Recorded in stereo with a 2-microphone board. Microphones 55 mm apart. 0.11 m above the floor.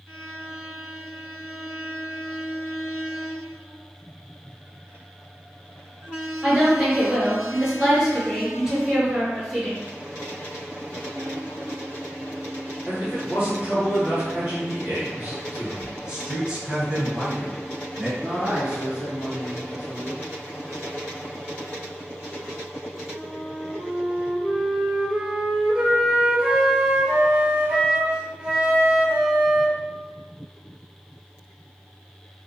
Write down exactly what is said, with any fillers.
I don't think it will, in the slightest degree, interfere with our proceeding. And if it wasn't trouble enough catching the eggs, too. The streets have been winding. No, I should have said one.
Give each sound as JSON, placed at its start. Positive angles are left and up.
{"t": 6.4, "sound": "a woman speaking", "side_deg": -15, "distance_m": 1.8}
{"t": 12.8, "sound": "a man speaking", "side_deg": -20, "distance_m": 1.8}
{"t": 16.0, "sound": "a man speaking", "side_deg": -20, "distance_m": 1.4}
{"t": 18.2, "sound": "a man speaking", "side_deg": -25, "distance_m": 1.2}
{"t": 23.1, "sound": "a flute", "side_deg": -20, "distance_m": 0.6}